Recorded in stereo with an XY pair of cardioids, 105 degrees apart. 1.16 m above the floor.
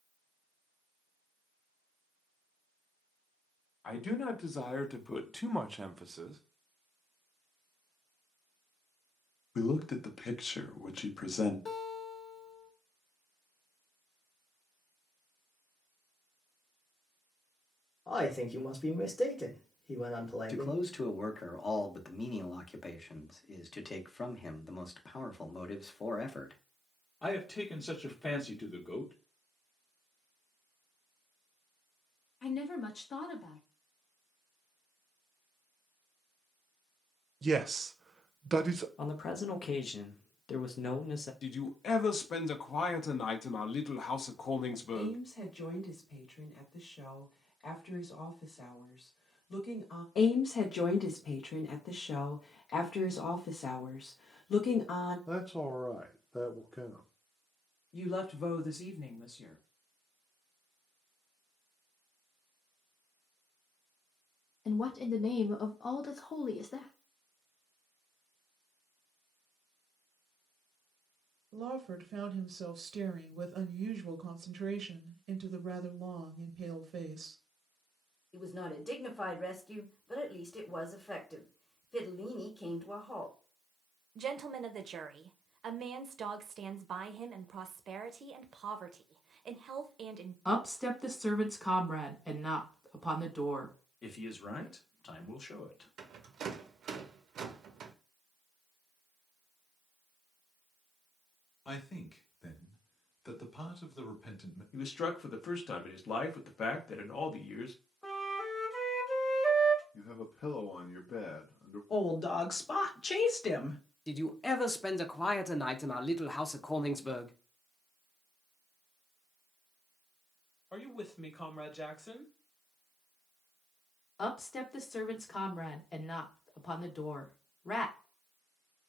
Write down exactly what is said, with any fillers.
I do not desire to put too much emphasis. We looked at the picture which he presented. I think you must be mistaken, he went on politely. To close to a worker all but the menial occupations is to take from him the most powerful motives for effort. I have taken such a fancy to the goat. I never much thought about it. Yes, that is... On the present occasion, there was no necessity. Did you ever spend a quieter night in our little house at Koningsberg? Ames had joined his patron at the show after his office hours, looking on... Ames had joined his patron at the show after his office hours, looking on... That's all right. That will count. You left Vaux this evening, monsieur. And what in the name of all that's holy is that? Lawford found himself staring with unusual concentration into the rather long and pale face. It was not a dignified rescue, but at least it was effective. Fidilini came to a halt. Gentlemen of the jury, a man's dog stands by him in prosperity and poverty, in health and in... Up stepped the servant's comrade and knocked upon the door. If he is right, time will show it. I think, then, that the part of the repentant man... He was struck for the first time in his life with the fact that in all the years... You have a pillow on your bed. Under... Old dog Spot chased him. Did you ever spend a quieter night in our little house at Koningsberg? Are you with me, Comrade Jackson? Up stepped the servant's comrade and knocked upon the door. Rat!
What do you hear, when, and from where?
3.8 s a man speaking: 50° left, 1.2 m; by 6.4 s 60° right, 0.5 m
9.6 s a man speaking: 55° left, 0.7 m
11.7 s a guitar: 55° left, 1.0 m
18.1 s a man speaking: 20° left, 0.9 m
20.5 s a man speaking: 40° left, 0.7 m
27.2 s a man speaking: 30° left, 0.8 m
32.4 s a woman speaking: 60° left, 0.8 m
37.4 s a man speaking: 35° right, 0.6 m
39.0 s a man speaking: 60° left, 0.5 m
41.4 s a man speaking: 60° left, 0.6 m
44.9 s a woman speaking: 55° left, 1.0 m
50.1 s a woman speaking: 65° left, 0.6 m
55.3 s a man speaking: 5° left, 0.5 m
57.9 s a woman speaking: 55° left, 0.8 m
64.7 s a woman speaking: 50° left, 0.5 m
71.5 s a woman speaking: 65° right, 0.7 m
78.3 s a woman speaking: 20° left, 1.0 m
84.2 s a woman speaking: 55° right, 0.6 m
90.5 s a woman speaking: 10° left, 1.2 m
94.0 s a man speaking: 55° left, 0.9 m
96.0 s a rattle: 65° right, 0.6 m
101.7 s a man speaking: 35° left, 1.2 m
104.7 s a man speaking: 60° left, 0.7 m
108.0 s a flute: 10° left, 0.9 m
109.9 s a man speaking: 55° left, 0.6 m
111.9 s a woman speaking: 45° left, 0.9 m
114.1 s a man speaking: 15° left, 0.5 m
120.7 s a woman speaking: 20° left, 1.1 m
124.2 s a woman speaking: 40° left, 0.9 m